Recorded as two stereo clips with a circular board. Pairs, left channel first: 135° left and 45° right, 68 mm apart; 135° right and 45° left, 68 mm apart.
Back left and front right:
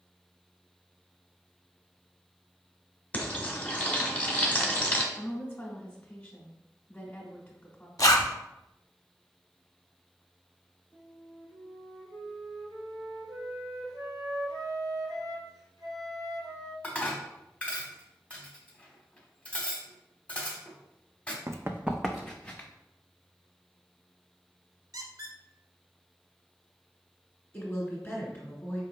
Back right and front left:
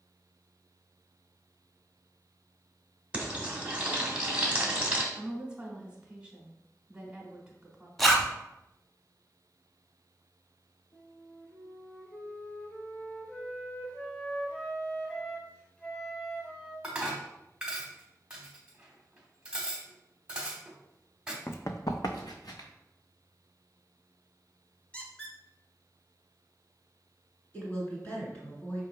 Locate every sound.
3.1 s frying: 95° left, 0.9 m
5.1 s a woman speaking: 100° left, 1.0 m
8.0 s a zipper: 140° left, 0.8 m
10.9 s a flute: 60° right, 1.6 m
16.8 s dishes clattering: 95° left, 0.8 m
21.5 s running footsteps: 80° right, 0.6 m; by 22.7 s 155° right, 1.1 m
24.9 s a squeak: 60° right, 0.8 m
27.5 s a woman speaking: 175° left, 1.9 m